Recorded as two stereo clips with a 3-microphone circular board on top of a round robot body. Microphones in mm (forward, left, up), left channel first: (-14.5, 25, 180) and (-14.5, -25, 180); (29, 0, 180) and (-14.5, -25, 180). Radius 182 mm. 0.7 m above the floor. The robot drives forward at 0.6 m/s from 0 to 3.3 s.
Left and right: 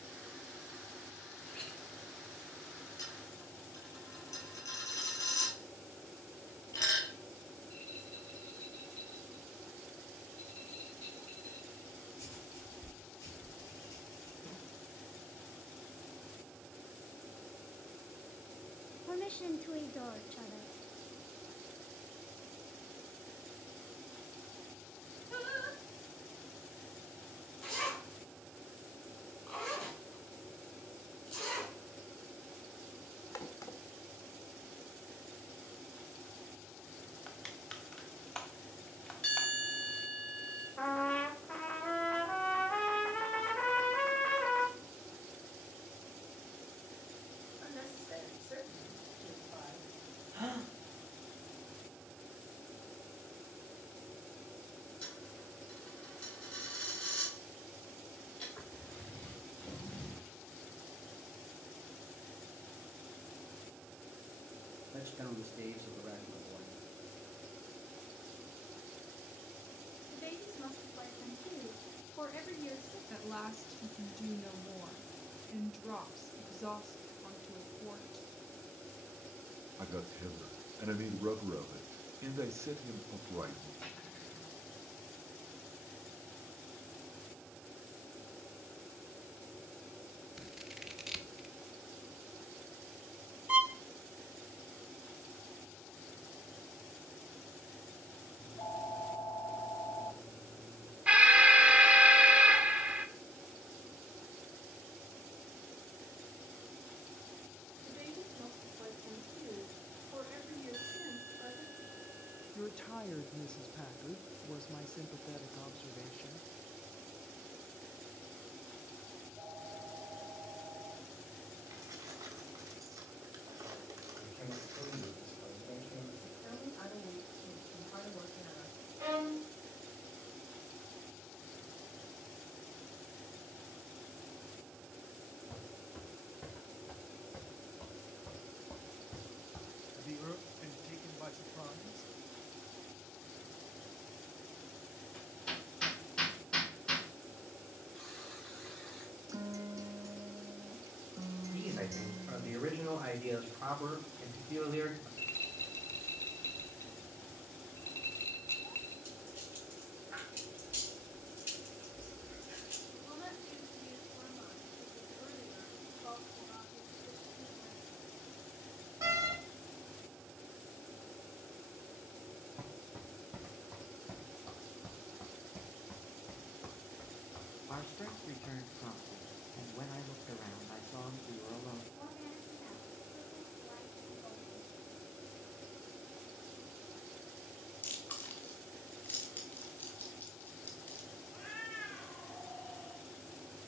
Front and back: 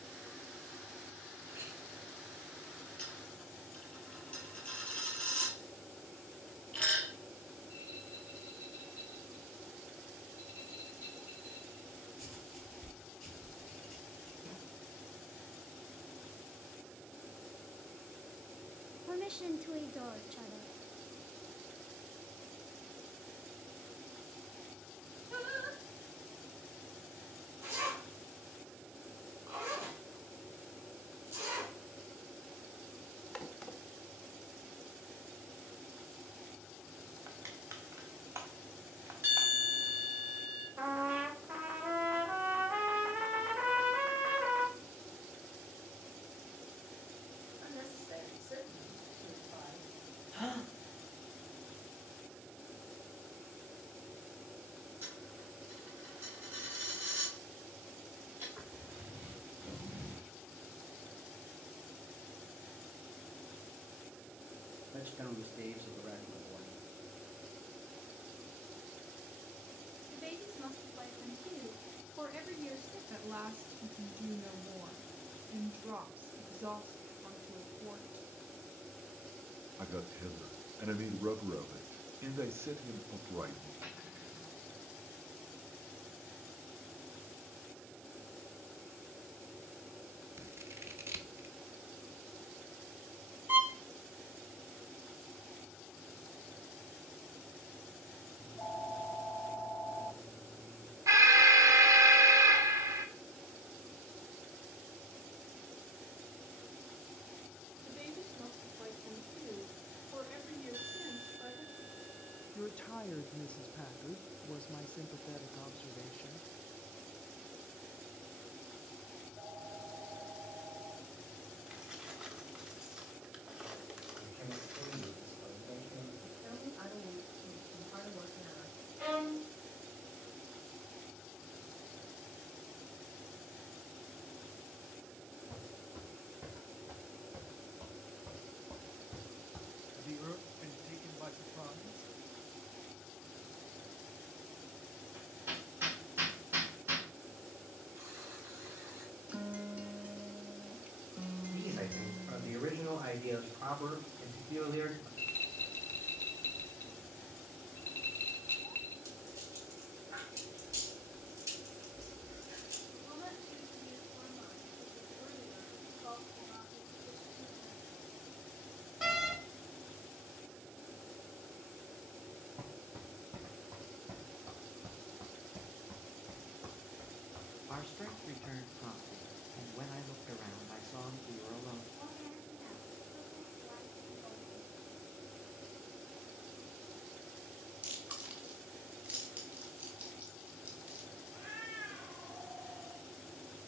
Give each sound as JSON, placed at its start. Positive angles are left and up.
{"t": 1.4, "sound": "a clink", "azimuth_deg": 165, "distance_m": 2.0}
{"t": 3.0, "sound": "a dropped coin", "azimuth_deg": 100, "distance_m": 3.0}
{"t": 7.7, "sound": "a rattle", "azimuth_deg": 150, "distance_m": 4.0}
{"t": 12.2, "sound": "writing", "azimuth_deg": 120, "distance_m": 4.0}
{"t": 14.4, "sound": "a snare drum", "azimuth_deg": 150, "distance_m": 4.5}
{"t": 19.1, "sound": "a woman speaking", "azimuth_deg": 145, "distance_m": 0.9}
{"t": 25.3, "sound": "singing", "azimuth_deg": 155, "distance_m": 5.5}
{"t": 27.6, "sound": "a zipper", "azimuth_deg": 170, "distance_m": 2.5}
{"t": 33.4, "sound": "a crack", "azimuth_deg": 105, "distance_m": 1.0}
{"t": 37.3, "sound": "crushing", "azimuth_deg": 175, "distance_m": 0.6}
{"t": 39.2, "sound": "a bell", "azimuth_deg": 160, "distance_m": 3.5}
{"t": 40.8, "sound": "a trumpet", "azimuth_deg": 160, "distance_m": 1.7}
{"t": 47.6, "sound": "a woman speaking", "azimuth_deg": -155, "distance_m": 3.5}
{"t": 50.3, "sound": "a gasp", "azimuth_deg": -60, "distance_m": 1.4}
{"t": 55.0, "sound": "a dropped coin", "azimuth_deg": 165, "distance_m": 3.5}
{"t": 58.6, "sound": "footsteps", "azimuth_deg": 140, "distance_m": 2.0}
{"t": 64.9, "sound": "a man speaking", "azimuth_deg": -105, "distance_m": 1.6}
{"t": 70.1, "sound": "a woman speaking", "azimuth_deg": 140, "distance_m": 1.6}
{"t": 73.1, "sound": "a woman speaking", "azimuth_deg": 180, "distance_m": 1.2}
{"t": 79.8, "sound": "a man speaking", "azimuth_deg": -115, "distance_m": 1.0}
{"t": 83.8, "sound": "cutlery clinking", "azimuth_deg": 160, "distance_m": 3.5}
{"t": 90.4, "sound": "scissors", "azimuth_deg": -170, "distance_m": 0.8}
{"t": 93.5, "sound": "a violin", "azimuth_deg": -135, "distance_m": 1.0}
{"t": 98.4, "sound": "a phone ringing", "azimuth_deg": 85, "distance_m": 1.2}
{"t": 101.1, "sound": "an alarm", "azimuth_deg": -155, "distance_m": 0.9}
{"t": 107.8, "sound": "a woman speaking", "azimuth_deg": -70, "distance_m": 1.5}
{"t": 110.7, "sound": "a bell", "azimuth_deg": 170, "distance_m": 2.5}
{"t": 112.5, "sound": "a woman speaking", "azimuth_deg": 45, "distance_m": 0.6}
{"t": 119.2, "sound": "a phone ringing", "azimuth_deg": -120, "distance_m": 3.5}
{"t": 121.7, "sound": "keys jangling", "azimuth_deg": -75, "distance_m": 1.1}
{"t": 124.2, "sound": "a man speaking", "azimuth_deg": 160, "distance_m": 5.0}
{"t": 126.2, "sound": "a woman speaking", "azimuth_deg": 145, "distance_m": 2.5}
{"t": 129.0, "sound": "a violin", "azimuth_deg": -85, "distance_m": 2.5}
{"t": 135.5, "sound": "footsteps", "azimuth_deg": 175, "distance_m": 3.5}
{"t": 139.9, "sound": "a man speaking", "azimuth_deg": 175, "distance_m": 1.2}
{"t": 145.1, "sound": "hammering", "azimuth_deg": 165, "distance_m": 2.5}
{"t": 147.9, "sound": "a buzzer", "azimuth_deg": 170, "distance_m": 2.5}
{"t": 149.3, "sound": "a guitar", "azimuth_deg": -85, "distance_m": 0.6}
{"t": 151.5, "sound": "a man speaking", "azimuth_deg": -140, "distance_m": 3.0}
{"t": 155.2, "sound": "a rattle", "azimuth_deg": 70, "distance_m": 1.0}
{"t": 159.1, "sound": "a rattle", "azimuth_deg": -140, "distance_m": 3.5}
{"t": 162.9, "sound": "a woman speaking", "azimuth_deg": -170, "distance_m": 3.5}
{"t": 169.0, "sound": "a door slam", "azimuth_deg": -65, "distance_m": 0.9}
{"t": 172.6, "sound": "footsteps", "azimuth_deg": -135, "distance_m": 1.8}
{"t": 177.7, "sound": "a man speaking", "azimuth_deg": 110, "distance_m": 0.9}
{"t": 181.9, "sound": "a woman speaking", "azimuth_deg": 140, "distance_m": 3.5}
{"t": 187.8, "sound": "chewing", "azimuth_deg": 150, "distance_m": 1.0}
{"t": 191.3, "sound": "a cat meowing", "azimuth_deg": 165, "distance_m": 1.7}